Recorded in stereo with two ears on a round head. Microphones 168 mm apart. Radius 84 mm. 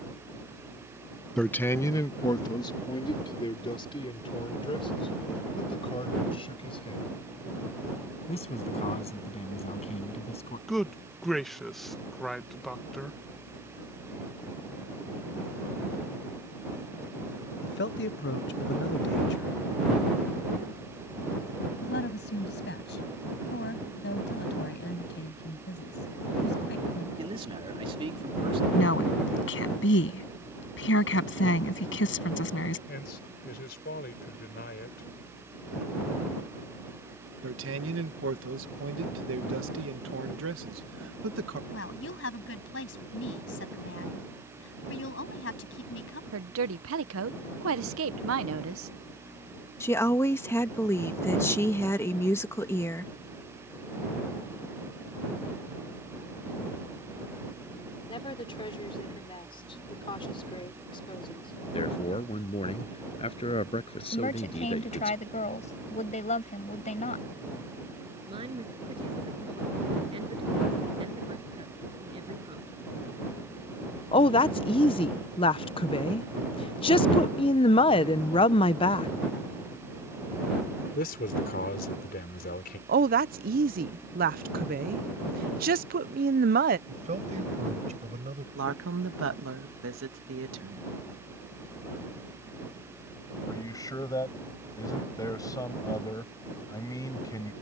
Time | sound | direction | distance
1.4 | a man speaking | centre (ahead or behind) | ?
8.3 | a man speaking | 35° left (ahead or behind) | ?
10.7 | a man speaking | centre (ahead or behind) | ?
17.6 | a man speaking | 65° left (ahead or behind) | ?
21.8 | a woman speaking | 65° left (ahead or behind) | ?
27.2 | a man speaking | 30° right (ahead or behind) | ?
28.7 | a woman speaking | 70° left (ahead or behind) | ?
32.9 | a man speaking | 55° left (ahead or behind) | ?
37.4 | a man speaking | 75° right (ahead or behind) | ?
41.7 | a woman speaking | 75° left (ahead or behind) | ?
46.3 | a woman speaking | 85° right | ?
49.8 | a woman speaking | 15° left (ahead or behind) | ?
58.1 | a woman speaking | 30° left (ahead or behind) | ?
61.7 | a man speaking | 30° left (ahead or behind) | ?
64.1 | a woman speaking | 40° left (ahead or behind) | ?
68.3 | a woman speaking | 30° right (ahead or behind) | ?
74.1 | a woman speaking | 30° left (ahead or behind) | ?
80.9 | a man speaking | 50° left (ahead or behind) | ?
82.9 | a woman speaking | 50° right (ahead or behind) | ?
86.9 | a man speaking | 40° right (ahead or behind) | ?
88.5 | a woman speaking | 80° right | ?
93.5 | a man speaking | 20° left (ahead or behind) | ?